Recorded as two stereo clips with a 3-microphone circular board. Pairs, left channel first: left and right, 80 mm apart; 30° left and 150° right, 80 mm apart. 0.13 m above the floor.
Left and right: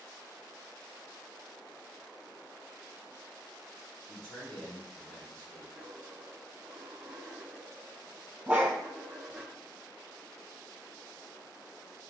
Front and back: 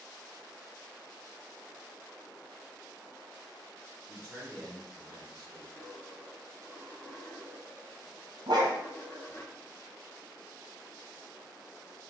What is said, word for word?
He turned in and went to sleep.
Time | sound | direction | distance
4.1 | a man speaking | 145° left | 1.7 m
5.8 | a dropped coin | 15° right | 0.6 m
8.5 | a dog barking | 165° right | 0.9 m